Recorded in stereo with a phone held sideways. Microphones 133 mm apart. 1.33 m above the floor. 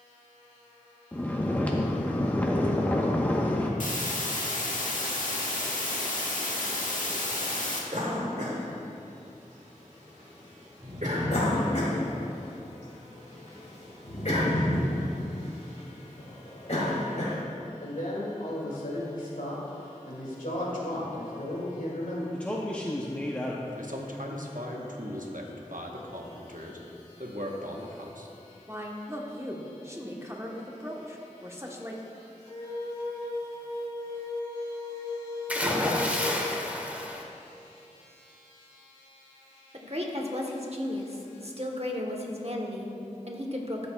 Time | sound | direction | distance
1.1 | snoring | 10° left (ahead or behind) | 0.8 m
3.8 | a hiss | 75° left (ahead or behind) | 1.3 m
7.9 | a cough | 65° right (ahead or behind) | 1.2 m
11.3 | a cough | 60° left (ahead or behind) | 2.5 m
17.8 | a man speaking | 85° left | 2 m
22.3 | a man speaking | 10° left (ahead or behind) | 0.5 m
23.7 | a man speaking | 85° right | 1.0 m
28.7 | a woman speaking | 20° right (ahead or behind) | 0.9 m
32.5 | a flute | 30° left (ahead or behind) | 1.6 m
35.5 | a splash | 10° right (ahead or behind) | 0.8 m
39.7 | a woman speaking | 50° right (ahead or behind) | 1.0 m